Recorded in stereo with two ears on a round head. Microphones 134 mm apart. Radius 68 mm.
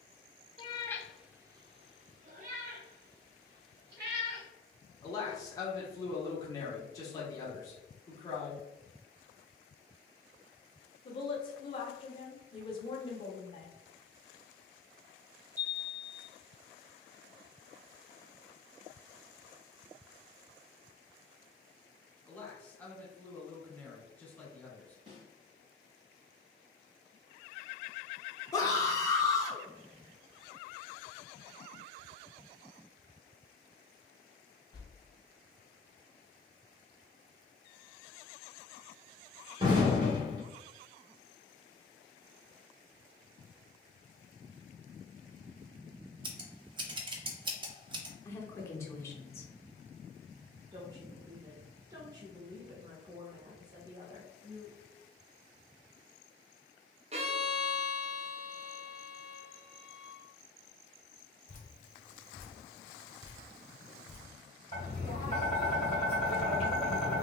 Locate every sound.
0.6 s a cat meowing: 35° left (ahead or behind), 0.6 m; by 4.5 s 75° right (ahead or behind), 1.9 m
5.0 s a man speaking: 25° left (ahead or behind), 1.1 m
11.1 s a woman speaking: 35° left (ahead or behind), 0.9 m
15.6 s a chime: 15° right (ahead or behind), 1.0 m
22.2 s a man speaking: 10° left (ahead or behind), 1.3 m
25.1 s a snare drum: 30° right (ahead or behind), 1.4 m
28.5 s a scream: 25° left (ahead or behind), 0.9 m
34.7 s a whoosh: 25° left (ahead or behind), 0.6 m
39.6 s an explosion: 30° right (ahead or behind), 1.2 m
46.2 s scissors: 35° right (ahead or behind), 0.6 m
48.2 s a woman speaking: 20° left (ahead or behind), 0.8 m
50.7 s a woman speaking: 25° right (ahead or behind), 0.9 m
57.1 s a violin: 45° right (ahead or behind), 0.6 m
61.5 s dripping: 35° left (ahead or behind), 1.9 m
64.7 s tapping: 40° right (ahead or behind), 2.0 m